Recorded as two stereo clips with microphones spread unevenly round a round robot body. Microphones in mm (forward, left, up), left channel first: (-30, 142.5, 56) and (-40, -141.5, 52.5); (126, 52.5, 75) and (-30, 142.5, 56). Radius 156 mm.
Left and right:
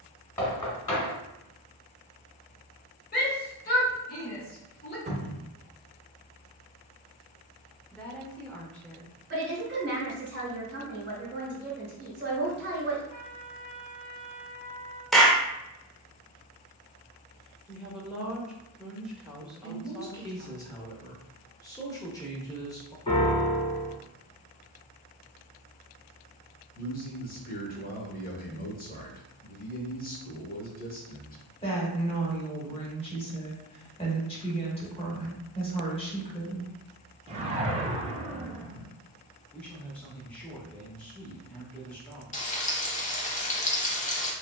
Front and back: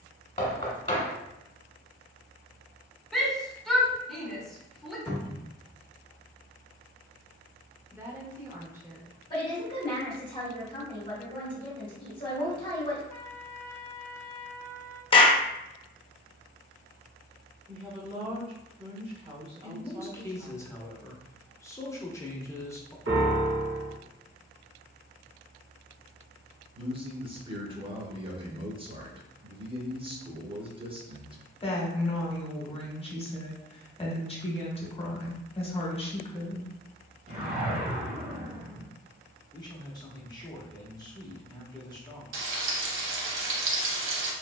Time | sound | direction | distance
0.4 | knocking | 10° left | 1.5 m
3.1 | a shout | 65° left | 1.4 m
5.1 | a cupboard door | 100° right | 0.9 m
7.9 | a woman speaking | 165° left | 0.8 m
9.3 | a woman speaking | 90° right | 1.6 m
13.1 | a trumpet | 50° left | 0.9 m
15.1 | a clap | 5° right | 0.6 m
17.7 | a woman speaking | straight behind | 1.0 m
19.6 | a man speaking | 35° left | 0.8 m
23.1 | a piano | 160° left | 1.2 m
26.8 | a man speaking | 125° left | 1.1 m
31.6 | a woman speaking | 25° left | 1.2 m
37.3 | a whoosh | 160° right | 0.7 m
39.5 | a man speaking | 10° left | 1.0 m
42.3 | frying | 155° left | 0.6 m